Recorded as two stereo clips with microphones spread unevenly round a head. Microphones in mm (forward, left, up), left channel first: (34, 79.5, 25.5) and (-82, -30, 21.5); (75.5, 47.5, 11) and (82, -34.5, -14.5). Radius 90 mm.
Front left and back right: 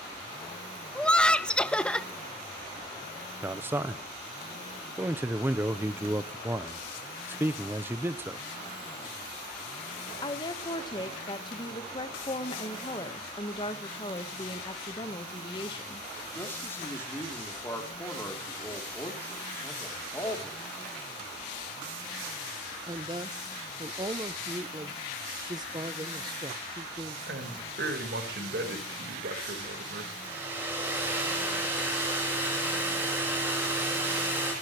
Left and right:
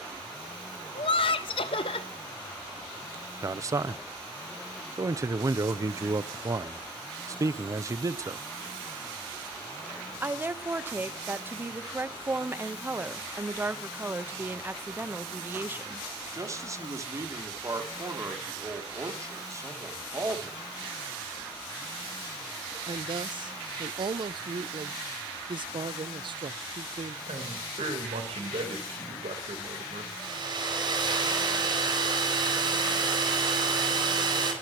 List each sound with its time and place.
0.9 s laughter: 130° left, 1.1 m
3.4 s a man speaking: 60° right, 0.9 m
10.2 s a woman speaking: 25° right, 1.4 m
16.3 s a man speaking: 35° right, 3.5 m
22.9 s a woman speaking: 70° right, 0.6 m
27.3 s a man speaking: 100° right, 4.5 m
30.2 s a hair dryer: 55° right, 5.5 m